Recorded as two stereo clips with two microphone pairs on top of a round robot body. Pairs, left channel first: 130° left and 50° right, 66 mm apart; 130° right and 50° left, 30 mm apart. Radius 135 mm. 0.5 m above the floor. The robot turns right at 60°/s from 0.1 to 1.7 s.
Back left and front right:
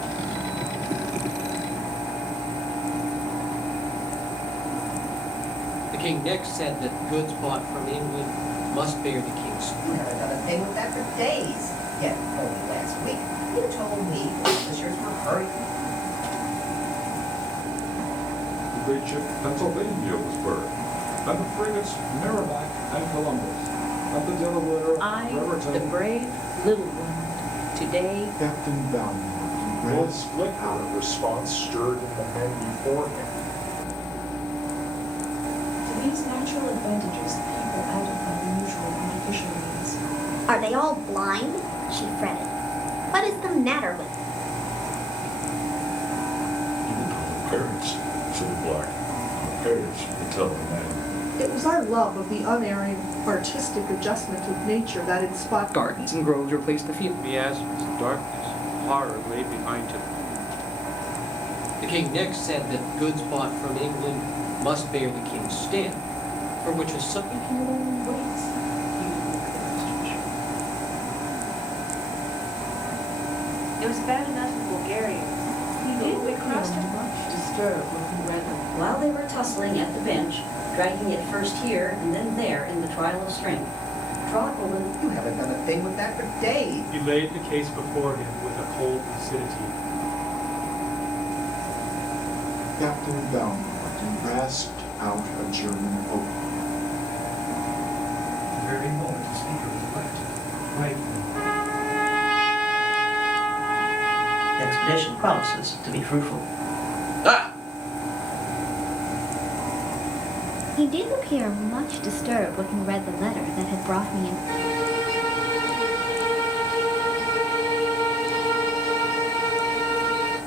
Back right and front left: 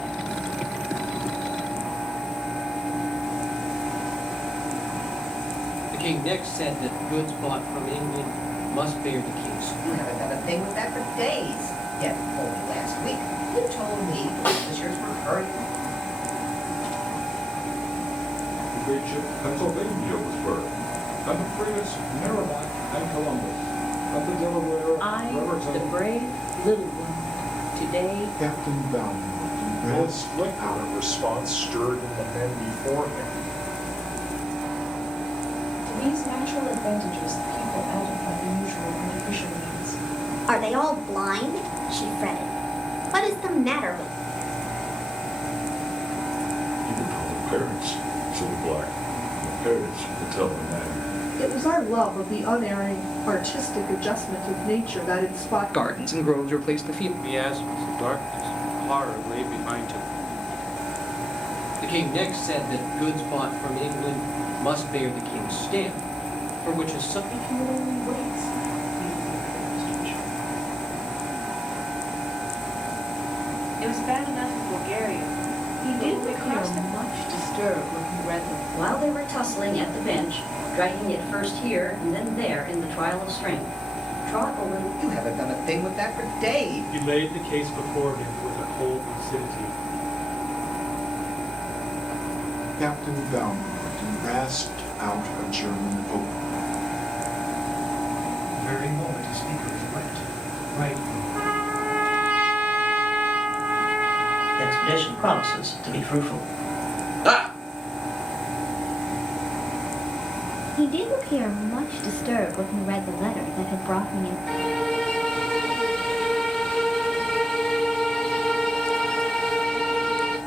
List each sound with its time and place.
5.9 s a man speaking: 130° right, 1.2 m
9.8 s a man speaking: 175° right, 3 m
14.4 s a snare drum: 140° right, 2.5 m
18.7 s a man speaking: 115° right, 1.6 m
25.0 s a woman speaking: 110° right, 0.9 m
28.4 s a man speaking: 165° left, 1.3 m
29.8 s a man speaking: 55° left, 1.7 m
35.9 s a woman speaking: 170° right, 3.5 m
40.5 s a woman speaking: 10° right, 1.2 m
46.9 s a man speaking: 15° left, 1.5 m
51.4 s a woman speaking: 125° right, 1.1 m
55.7 s a man speaking: 165° right, 0.8 m
57.2 s a man speaking: 35° right, 0.8 m
61.8 s a man speaking: 135° right, 1.3 m
67.3 s a woman speaking: 40° left, 2 m
73.8 s a woman speaking: 25° left, 1.5 m
75.8 s a woman speaking: 115° left, 1.5 m
78.7 s a woman speaking: 175° right, 3 m
85.0 s a man speaking: 90° left, 1.5 m
86.9 s a man speaking: 130° right, 2 m
92.8 s a man speaking: 160° left, 1.5 m
98.5 s a man speaking: 175° right, 4 m
101.3 s a trumpet: 30° left, 0.7 m
104.6 s a man speaking: 170° right, 2.5 m
107.2 s a shout: straight ahead, 1.1 m
110.8 s a woman speaking: 120° right, 0.8 m
114.5 s a violin: 150° left, 2.0 m